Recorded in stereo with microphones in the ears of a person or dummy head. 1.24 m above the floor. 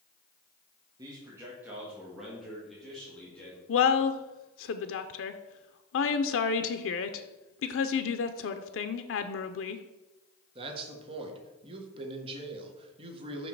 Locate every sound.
1.0 s a man speaking: 25° right (ahead or behind), 1.2 m; by 3.6 s 10° left (ahead or behind), 2.5 m
3.7 s a woman speaking: 60° left (ahead or behind), 0.5 m
10.6 s a man speaking: 30° right (ahead or behind), 1.4 m